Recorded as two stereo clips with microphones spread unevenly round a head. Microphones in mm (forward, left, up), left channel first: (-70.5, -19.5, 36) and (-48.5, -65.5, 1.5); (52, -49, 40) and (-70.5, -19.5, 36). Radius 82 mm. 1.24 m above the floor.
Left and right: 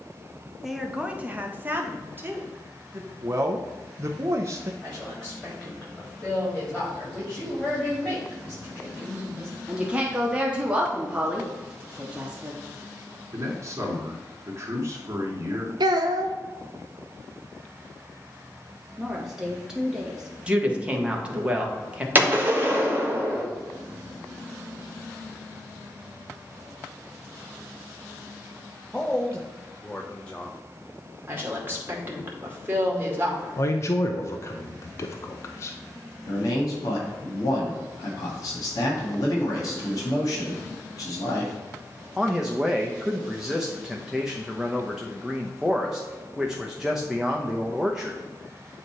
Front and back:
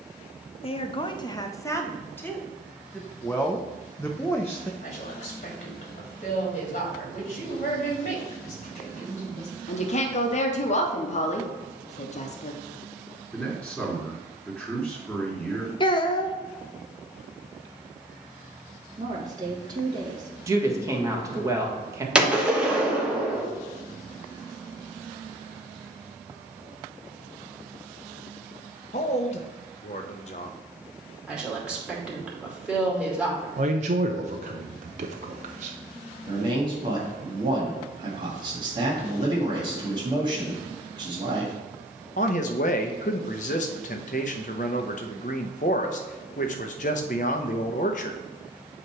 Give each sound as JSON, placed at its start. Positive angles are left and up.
{"t": 0.6, "sound": "a woman speaking", "azimuth_deg": -20, "distance_m": 0.7}
{"t": 3.2, "sound": "a man speaking", "azimuth_deg": -85, "distance_m": 0.6}
{"t": 4.8, "sound": "a woman speaking", "azimuth_deg": 30, "distance_m": 2.0}
{"t": 9.7, "sound": "a woman speaking", "azimuth_deg": -30, "distance_m": 0.8}
{"t": 13.3, "sound": "a man speaking", "azimuth_deg": -100, "distance_m": 2.5}
{"t": 15.8, "sound": "a child speaking", "azimuth_deg": -45, "distance_m": 0.5}
{"t": 19.0, "sound": "a woman speaking", "azimuth_deg": -135, "distance_m": 2.0}
{"t": 20.5, "sound": "a woman speaking", "azimuth_deg": -130, "distance_m": 1.5}
{"t": 22.1, "sound": "a gunshot", "azimuth_deg": -110, "distance_m": 1.6}
{"t": 28.9, "sound": "a man speaking", "azimuth_deg": 30, "distance_m": 0.7}
{"t": 31.3, "sound": "a woman speaking", "azimuth_deg": -110, "distance_m": 2.5}
{"t": 33.6, "sound": "a man speaking", "azimuth_deg": 120, "distance_m": 0.5}
{"t": 36.3, "sound": "a man speaking", "azimuth_deg": 105, "distance_m": 1.8}
{"t": 42.2, "sound": "a man speaking", "azimuth_deg": 25, "distance_m": 0.6}